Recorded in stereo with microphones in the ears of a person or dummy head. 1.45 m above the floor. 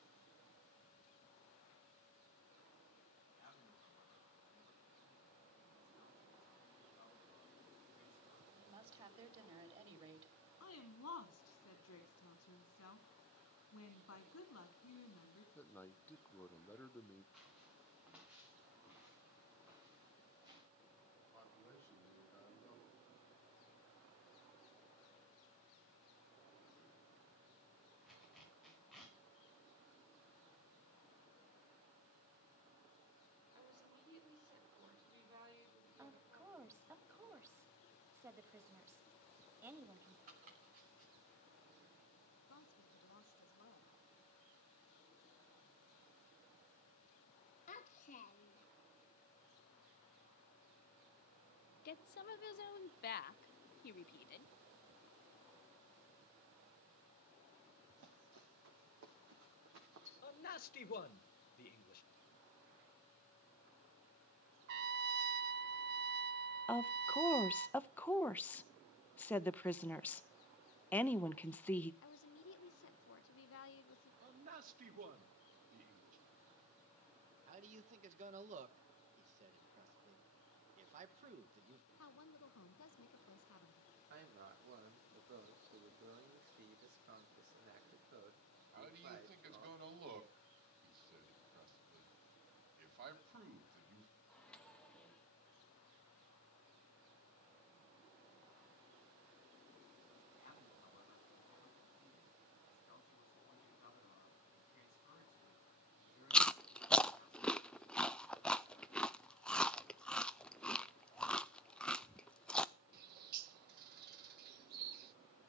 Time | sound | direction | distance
3.3 | a man speaking | 40° left (ahead or behind) | 9 m
8.5 | a woman speaking | 30° right (ahead or behind) | 3.5 m
10.6 | a woman speaking | 80° left | 2.5 m
15.6 | a man speaking | 15° left (ahead or behind) | 1.0 m
17.3 | footsteps | centre (ahead or behind) | 6 m
21.2 | a man speaking | 15° left (ahead or behind) | 6.5 m
28.1 | a zipper | centre (ahead or behind) | 5 m
33.5 | a woman speaking | 20° right (ahead or behind) | 6.5 m
36.0 | a woman speaking | 15° right (ahead or behind) | 2.5 m
40.3 | chopping | 40° right (ahead or behind) | 3 m
42.5 | a woman speaking | 70° left (ahead or behind) | 1.8 m
47.7 | a child speaking | 40° left (ahead or behind) | 1.2 m
51.9 | a woman speaking | 50° left (ahead or behind) | 0.6 m
57.9 | running footsteps | 70° right (ahead or behind) | 4 m
60.2 | a man speaking | 50° left (ahead or behind) | 1.3 m
64.7 | a trumpet | 60° right (ahead or behind) | 1.2 m
66.7 | a woman speaking | 10° left (ahead or behind) | 0.8 m
72.0 | a woman speaking | 70° left (ahead or behind) | 0.9 m
74.2 | a man speaking | 45° right (ahead or behind) | 3 m
77.5 | a man speaking | 40° right (ahead or behind) | 1.8 m
82.0 | a woman speaking | 80° left | 1.0 m
84.1 | a man speaking | 50° right (ahead or behind) | 2.5 m
88.7 | a man speaking | 55° right (ahead or behind) | 4 m
94.3 | a microwave | 10° left (ahead or behind) | 1.1 m
100.3 | a man speaking | 45° left (ahead or behind) | 10 m
106.3 | chewing | 10° left (ahead or behind) | 0.5 m
112.9 | a bird | 55° right (ahead or behind) | 1.2 m